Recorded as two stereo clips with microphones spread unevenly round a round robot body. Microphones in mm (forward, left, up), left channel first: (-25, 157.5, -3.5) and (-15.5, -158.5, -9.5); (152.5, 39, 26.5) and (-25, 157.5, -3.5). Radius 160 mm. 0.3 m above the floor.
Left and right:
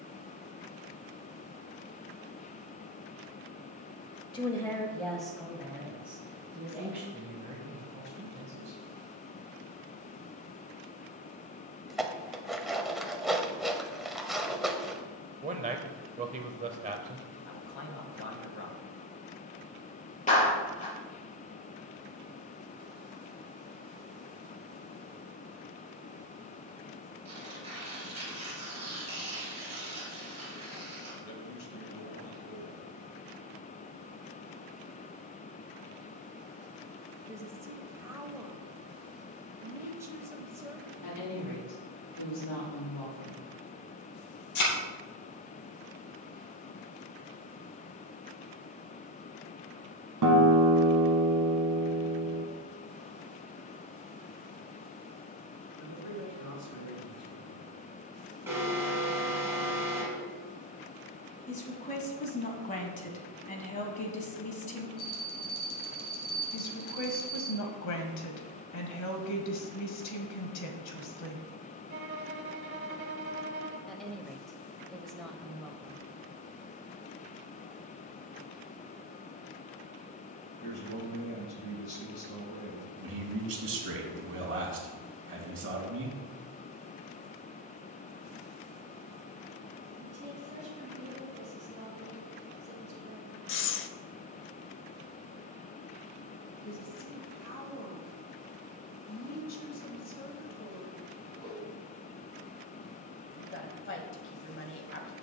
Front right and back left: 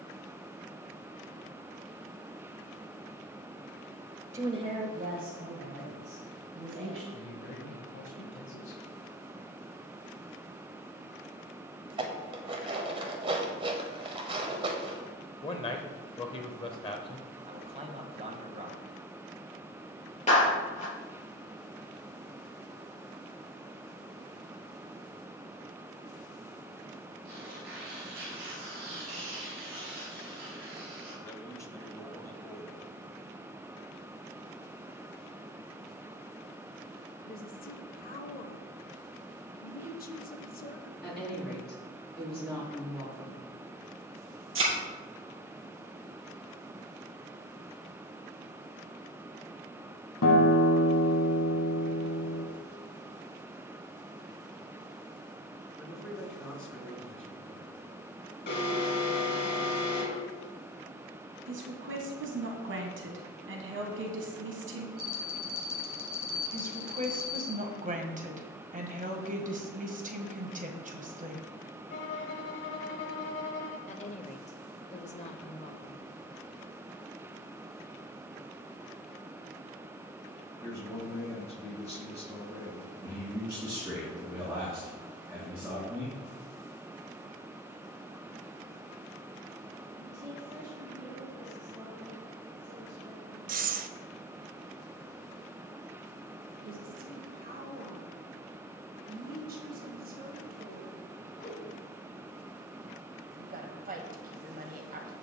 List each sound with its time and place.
4.3 s a woman speaking: 140° left, 0.9 m; by 7.0 s 170° right, 3 m
7.1 s a man speaking: 25° right, 1.9 m
11.9 s dishes clattering: 175° right, 1.0 m
15.4 s a man speaking: 85° right, 0.9 m
17.5 s a man speaking: 100° left, 1.8 m
20.3 s a clap: 25° left, 4.5 m
27.2 s tearing paper: 160° right, 5 m
31.2 s a man speaking: 45° left, 2.0 m
37.2 s a woman speaking: 15° right, 1.2 m
41.0 s a woman speaking: 55° left, 4.5 m
44.5 s a thud: 125° left, 3.5 m
50.2 s a guitar: 50° right, 1.4 m
55.8 s a man speaking: 55° left, 4 m
58.5 s an alarm: 10° right, 3 m
61.5 s a woman speaking: 155° left, 1.8 m
65.0 s a bell: 45° left, 2.5 m
66.5 s a woman speaking: 110° left, 1.7 m
71.9 s a violin: 35° right, 1.1 m
73.9 s a woman speaking: 5° left, 1.0 m
80.6 s a man speaking: 45° left, 5 m
83.0 s a man speaking: 135° right, 3 m
89.9 s a woman speaking: 155° right, 4 m
93.5 s breathing: 135° left, 0.6 m
96.6 s a woman speaking: 145° left, 2.0 m
101.4 s a whoosh: 15° left, 3 m
103.4 s a woman speaking: 130° left, 1.7 m